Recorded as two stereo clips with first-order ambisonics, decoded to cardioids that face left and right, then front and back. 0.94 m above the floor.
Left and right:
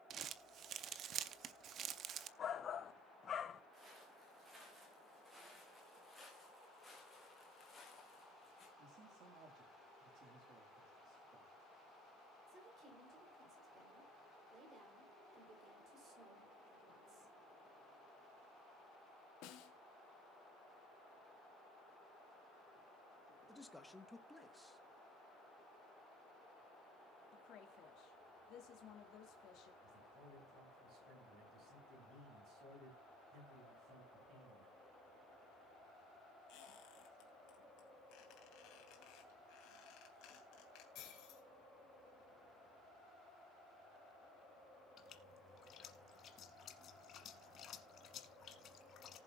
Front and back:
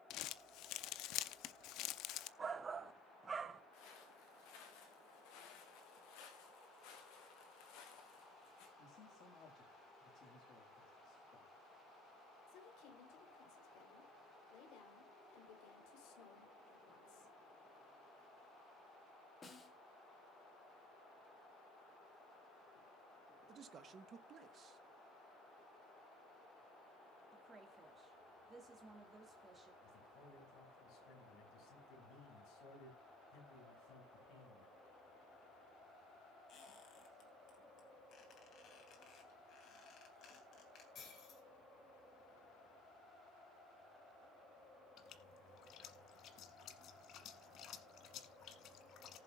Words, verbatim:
see some object that's in this world. So he came into the castle together, lay down, and began to snore at once. The discussion took place. The crayfish. This is one of those fishes. The whole thoughtful scribbling at distinctive means sorted Henry felt the pain.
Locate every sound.
0.1 s crumpling: 40° right, 0.6 m
2.4 s a shout: 130° left, 0.6 m
3.7 s footsteps: 20° right, 4 m; by 8.7 s 30° left, 3 m
8.8 s a man speaking: 45° right, 1.7 m
12.5 s a woman speaking: 30° right, 3.5 m
19.4 s a snare drum: 75° left, 1.6 m
23.5 s a man speaking: 175° left, 0.8 m
27.3 s a woman speaking: 115° left, 1.2 m
29.8 s a man speaking: 40° right, 6.5 m
36.5 s a squeak: 55° left, 3 m
41.0 s breaking glass: 55° left, 3.5 m
45.0 s a splash: 40° left, 1.3 m